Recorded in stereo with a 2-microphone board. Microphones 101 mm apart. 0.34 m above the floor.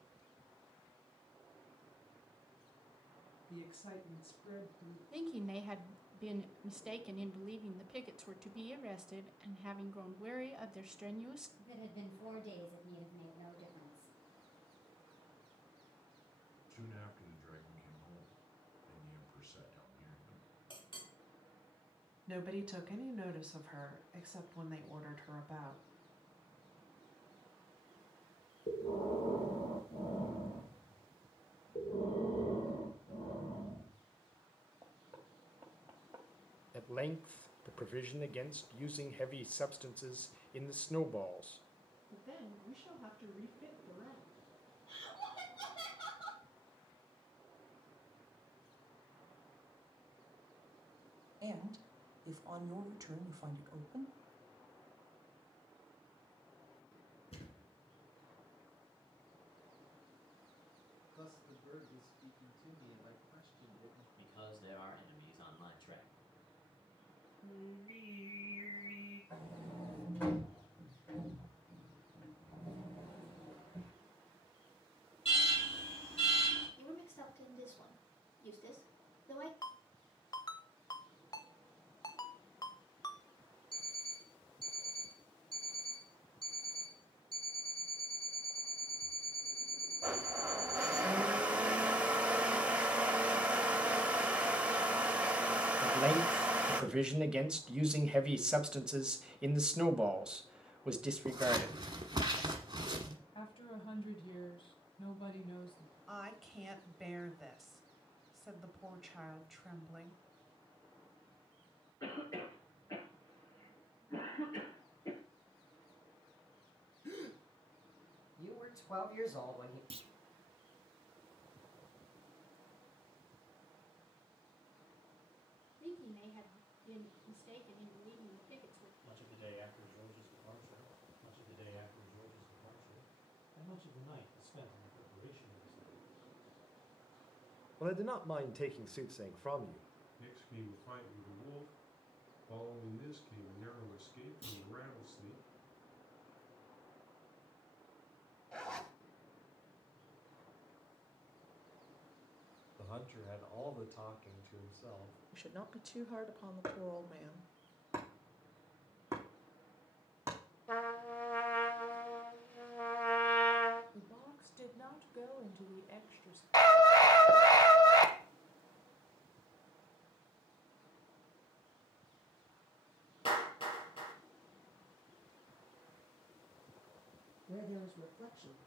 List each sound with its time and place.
3.5 s a woman speaking: 65° left (ahead or behind), 3 m; by 5.0 s 70° left (ahead or behind), 4.5 m
5.1 s a woman speaking: 5° right (ahead or behind), 1.2 m
11.6 s a woman speaking: 75° left (ahead or behind), 5 m
16.7 s a man speaking: 30° left (ahead or behind), 3 m
20.7 s a clink: 55° left (ahead or behind), 1.8 m
22.3 s a woman speaking: 10° right (ahead or behind), 2 m
28.7 s breathing: 90° left, 4 m
34.8 s knocking: 25° right (ahead or behind), 1.6 m
36.7 s a man speaking: 15° left (ahead or behind), 0.9 m
42.1 s a woman speaking: centre (ahead or behind), 3.5 m
44.9 s laughter: 50° left (ahead or behind), 5.5 m
51.4 s a woman speaking: 35° right (ahead or behind), 1.4 m
57.3 s a thud: 80° left, 2 m
61.2 s a man speaking: 45° left (ahead or behind), 4 m
64.2 s a man speaking: 50° left (ahead or behind), 3.5 m
67.4 s singing: 60° left (ahead or behind), 6 m
69.3 s a sliding door: 20° left (ahead or behind), 5.5 m
75.2 s an alarm: 75° left (ahead or behind), 6.5 m
76.8 s a woman speaking: 25° left (ahead or behind), 6 m
79.6 s a ringtone: 40° left (ahead or behind), 0.7 m
83.7 s an alarm clock: 65° left (ahead or behind), 3 m
90.0 s a blender: 10° right (ahead or behind), 0.9 m
95.8 s a man speaking: 10° right (ahead or behind), 1.5 m
101.2 s scissors: 45° right (ahead or behind), 1.5 m
103.3 s a woman speaking: 60° left (ahead or behind), 2 m
106.1 s a woman speaking: centre (ahead or behind), 1.7 m
112.0 s a cough: 40° left (ahead or behind), 6 m
117.0 s a gasp: 25° left (ahead or behind), 7 m
118.4 s a man speaking: 35° left (ahead or behind), 3 m
119.9 s a clunk: 80° right, 0.6 m
125.8 s a woman speaking: 30° left (ahead or behind), 6 m
129.1 s a man speaking: 75° left (ahead or behind), 6 m
131.2 s a man speaking: 65° left (ahead or behind), 3.5 m
137.8 s a man speaking: 5° left (ahead or behind), 0.9 m
140.2 s a man speaking: 45° left (ahead or behind), 3 m
144.4 s a clunk: 85° left, 4 m
148.5 s a zipper: 10° left (ahead or behind), 1.2 m
152.8 s a man speaking: 20° left (ahead or behind), 1.8 m
155.3 s a woman speaking: 5° right (ahead or behind), 1.0 m
156.6 s chopping: 25° right (ahead or behind), 2.5 m
160.7 s a trumpet: 15° left (ahead or behind), 1.0 m
163.9 s a woman speaking: 25° left (ahead or behind), 1.1 m
166.5 s a scream: 40° left (ahead or behind), 1.2 m
173.2 s a clap: 60° left (ahead or behind), 4.5 m
177.5 s a man speaking: 35° left (ahead or behind), 5.5 m